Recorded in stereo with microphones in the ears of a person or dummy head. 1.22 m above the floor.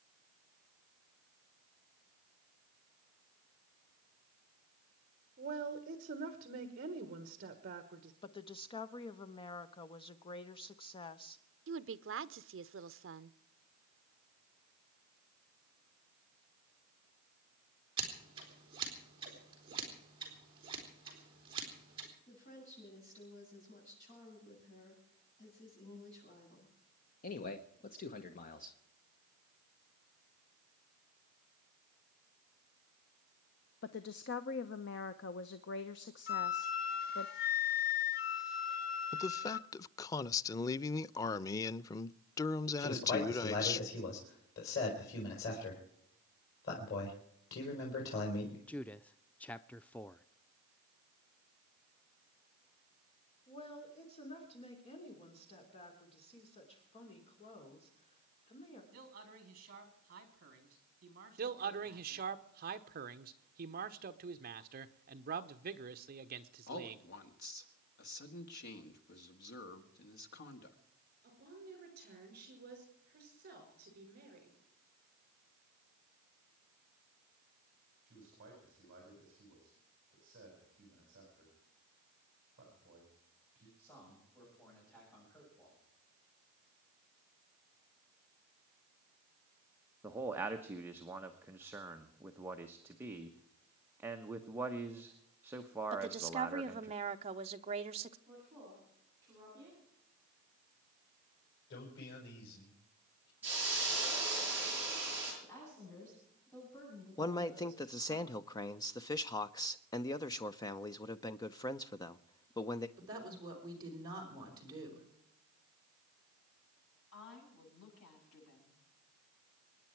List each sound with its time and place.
5.4 s a woman speaking: 45° right (ahead or behind), 1.2 m
8.2 s a woman speaking: 35° left (ahead or behind), 1.0 m
11.7 s a woman speaking: 60° right (ahead or behind), 0.5 m
18.0 s scissors: 25° right (ahead or behind), 3.5 m
22.3 s a woman speaking: 50° left (ahead or behind), 9 m
27.2 s a man speaking: 50° left (ahead or behind), 1.2 m
33.8 s a woman speaking: 65° left (ahead or behind), 0.8 m
36.3 s a flute: 50° left (ahead or behind), 0.9 m
39.1 s a man speaking: 25° left (ahead or behind), 0.5 m
42.8 s a man speaking: 70° left (ahead or behind), 4 m
48.7 s a man speaking: 10° left (ahead or behind), 0.5 m
53.5 s a woman speaking: 40° left (ahead or behind), 3 m
58.9 s a man speaking: 50° right (ahead or behind), 3.5 m
61.4 s a man speaking: 45° right (ahead or behind), 0.8 m
66.7 s a man speaking: 65° left (ahead or behind), 1.7 m
71.2 s a woman speaking: 55° right (ahead or behind), 6 m
78.1 s a man speaking: 45° right (ahead or behind), 5 m
83.8 s a man speaking: 5° left (ahead or behind), 8.5 m
90.0 s a man speaking: 10° right (ahead or behind), 1.0 m
95.9 s a woman speaking: 30° right (ahead or behind), 0.8 m
98.3 s a woman speaking: 15° right (ahead or behind), 9 m
101.7 s a man speaking: 75° left (ahead or behind), 6 m
103.4 s a hiss: 10° right (ahead or behind), 9.5 m
105.4 s a woman speaking: 15° left (ahead or behind), 8.5 m
107.2 s a man speaking: 25° left (ahead or behind), 0.8 m
113.0 s a woman speaking: 20° right (ahead or behind), 4.5 m
117.1 s a woman speaking: 75° left (ahead or behind), 9 m